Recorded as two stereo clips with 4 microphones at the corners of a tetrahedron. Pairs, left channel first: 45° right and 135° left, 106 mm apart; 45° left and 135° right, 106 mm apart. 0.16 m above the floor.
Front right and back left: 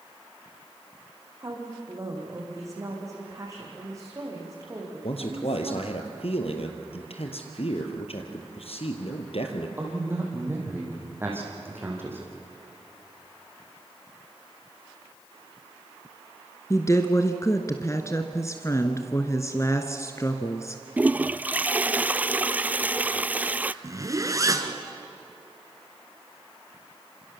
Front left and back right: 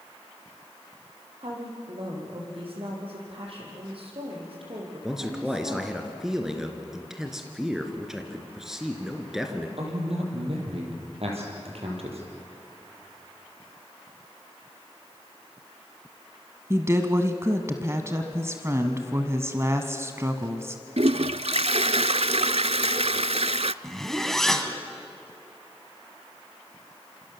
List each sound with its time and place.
1.4 s a woman speaking: 165° right, 7 m
5.0 s a man speaking: 50° right, 2.5 m
9.8 s a man speaking: 155° right, 6 m
16.7 s a woman speaking: 85° right, 1.4 m
21.0 s a toilet flushing: 150° right, 0.5 m
23.8 s a zipper: 130° left, 1.8 m